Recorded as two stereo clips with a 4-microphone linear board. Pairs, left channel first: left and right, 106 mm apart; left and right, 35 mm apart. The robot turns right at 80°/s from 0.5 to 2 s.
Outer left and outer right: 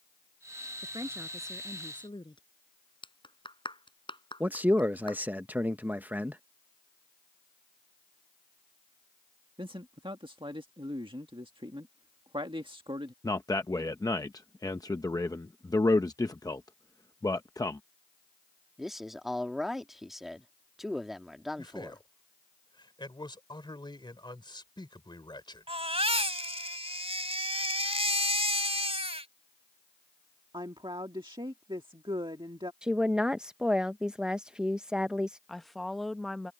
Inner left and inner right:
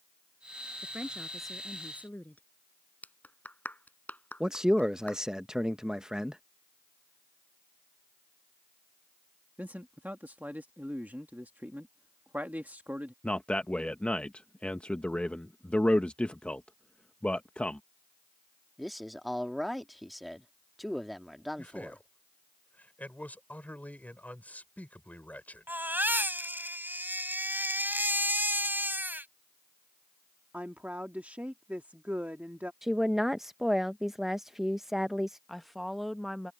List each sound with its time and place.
0.8 s a woman speaking: 45° right; by 2.4 s 45° left
3.0 s a clap: 50° left (ahead or behind)
4.4 s a man speaking: 15° right (ahead or behind)
9.6 s a man speaking: 55° right (ahead or behind)
13.2 s a man speaking: 35° left (ahead or behind)
18.8 s a man speaking: centre (ahead or behind)
21.6 s a man speaking: 45° left (ahead or behind)
25.7 s a baby crying: 70° right (ahead or behind)
30.5 s a woman speaking: 50° right (ahead or behind)
32.8 s a woman speaking: 10° right (ahead or behind)
35.5 s a woman speaking: centre (ahead or behind)